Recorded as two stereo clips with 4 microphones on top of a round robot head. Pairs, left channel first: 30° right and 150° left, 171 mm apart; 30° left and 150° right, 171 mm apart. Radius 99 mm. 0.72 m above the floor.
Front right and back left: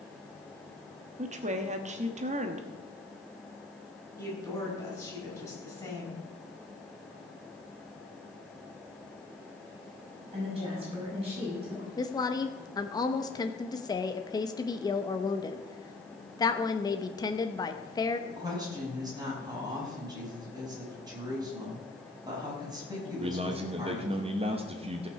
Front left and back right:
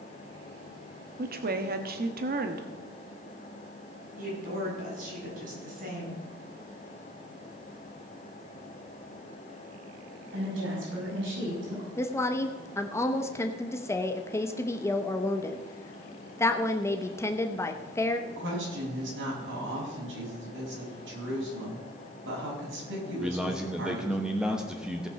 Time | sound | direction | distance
1.2 | a woman speaking | 170° right | 1.1 m
4.2 | a woman speaking | 105° right | 7 m
10.3 | a woman speaking | 150° right | 7 m
12.0 | a woman speaking | 15° right | 0.9 m
18.3 | a woman speaking | 145° right | 5.5 m
23.2 | a man speaking | 130° left | 1.1 m